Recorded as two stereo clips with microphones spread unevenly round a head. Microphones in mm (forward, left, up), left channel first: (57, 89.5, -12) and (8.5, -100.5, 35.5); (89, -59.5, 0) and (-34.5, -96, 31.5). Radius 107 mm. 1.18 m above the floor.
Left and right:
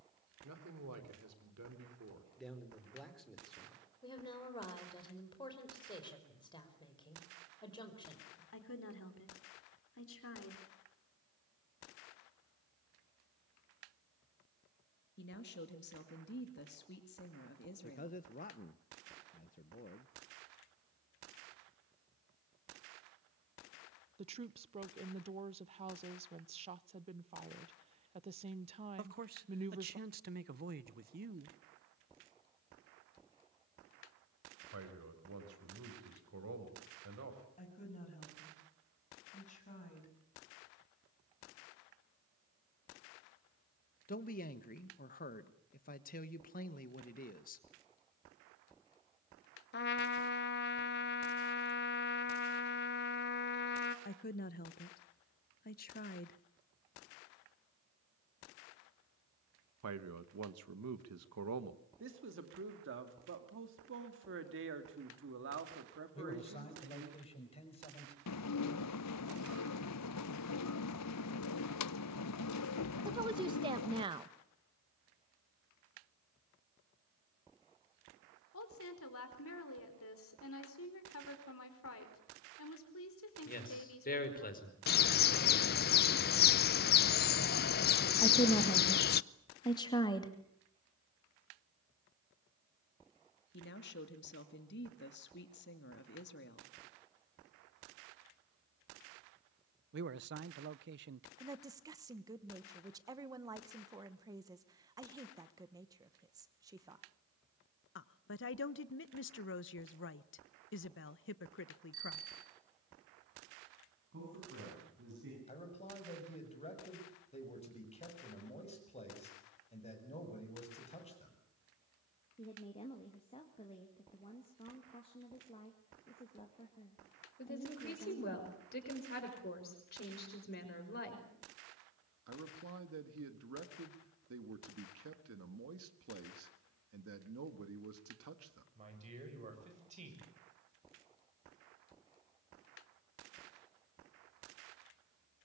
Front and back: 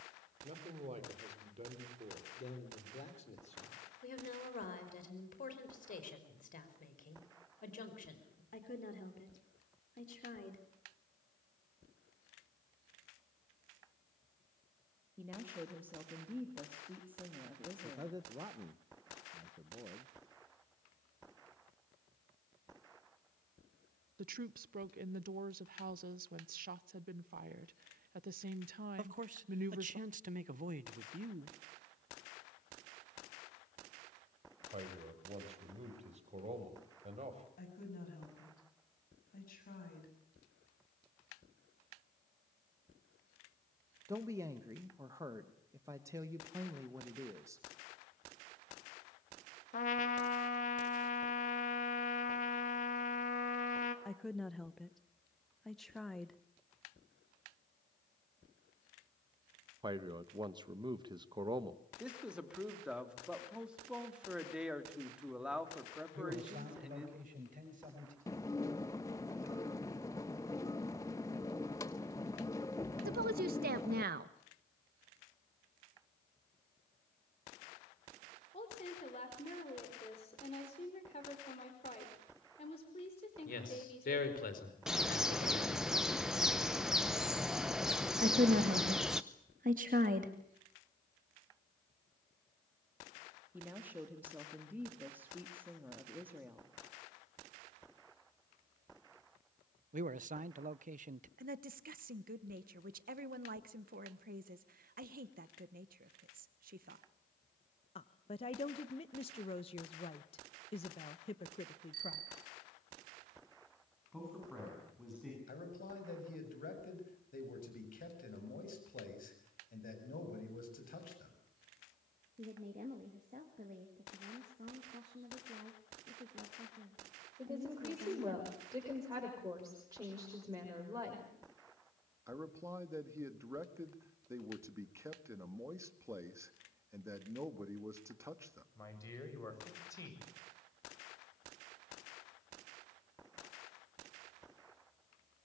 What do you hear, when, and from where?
0.4 s a man speaking: 125° right, 4 m
2.4 s a man speaking: 10° right, 4.5 m
4.0 s a woman speaking: 10° left, 5 m
8.5 s a woman speaking: 60° left, 3.5 m
15.2 s a woman speaking: 115° left, 1.9 m
17.8 s a man speaking: 120° left, 0.7 m
24.2 s a woman speaking: 170° right, 0.5 m
29.0 s a man speaking: 155° right, 0.8 m
34.7 s a man speaking: 130° right, 5 m
37.6 s a woman speaking: 25° left, 7 m
44.1 s a man speaking: 120° left, 1.4 m
49.7 s a trumpet: 45° left, 1.5 m
54.0 s a woman speaking: 95° left, 0.9 m
59.8 s a man speaking: 105° right, 1.2 m
62.0 s a man speaking: 80° right, 3 m
66.1 s a man speaking: 140° left, 5 m
68.3 s dishes clattering: 100° left, 0.5 m
73.0 s a woman speaking: 175° right, 1.1 m
78.5 s a woman speaking: 75° left, 4.5 m
83.5 s a man speaking: 30° left, 4.5 m
84.9 s a bird: 105° left, 0.5 m
88.2 s a woman speaking: 145° left, 2 m
93.5 s a woman speaking: 115° left, 2.0 m
99.9 s a man speaking: 145° right, 0.6 m
101.4 s a woman speaking: 175° left, 1.1 m
108.0 s a woman speaking: 70° left, 0.9 m
111.9 s a bicycle bell: 175° right, 2 m
114.1 s a man speaking: 75° right, 10 m
115.5 s a man speaking: 20° left, 7 m
122.4 s a woman speaking: 140° left, 2.0 m
127.4 s a woman speaking: 120° left, 6 m
132.3 s a man speaking: 95° right, 1.8 m
138.8 s a man speaking: 50° right, 7.5 m